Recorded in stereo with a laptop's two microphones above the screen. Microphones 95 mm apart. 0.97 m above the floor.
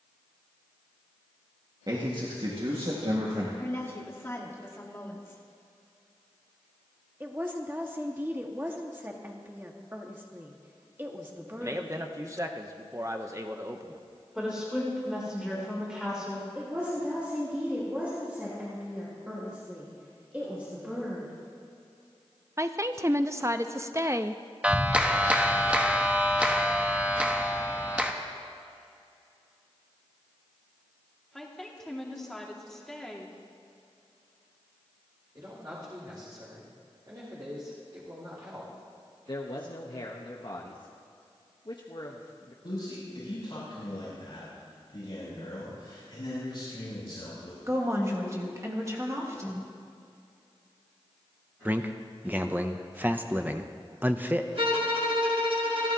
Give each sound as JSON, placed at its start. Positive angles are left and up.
{"t": 1.9, "sound": "a man speaking", "side_deg": -45, "distance_m": 1.8}
{"t": 3.6, "sound": "a woman speaking", "side_deg": 25, "distance_m": 1.7}
{"t": 7.2, "sound": "a woman speaking", "side_deg": -20, "distance_m": 1.8}
{"t": 11.6, "sound": "a man speaking", "side_deg": -30, "distance_m": 0.8}
{"t": 14.3, "sound": "a woman speaking", "side_deg": -10, "distance_m": 3.5}
{"t": 16.6, "sound": "a woman speaking", "side_deg": -20, "distance_m": 1.8}
{"t": 22.6, "sound": "a woman speaking", "side_deg": -30, "distance_m": 0.7}
{"t": 24.6, "sound": "a clap", "side_deg": -10, "distance_m": 1.0}
{"t": 31.4, "sound": "a woman speaking", "side_deg": 5, "distance_m": 2.5}
{"t": 35.4, "sound": "a man speaking", "side_deg": -45, "distance_m": 3.5}
{"t": 39.3, "sound": "a man speaking", "side_deg": 50, "distance_m": 1.1}
{"t": 42.6, "sound": "a man speaking", "side_deg": 50, "distance_m": 6.0}
{"t": 47.7, "sound": "a woman speaking", "side_deg": -30, "distance_m": 1.6}
{"t": 51.6, "sound": "a man speaking", "side_deg": -20, "distance_m": 0.6}
{"t": 54.6, "sound": "a violin", "side_deg": -60, "distance_m": 1.7}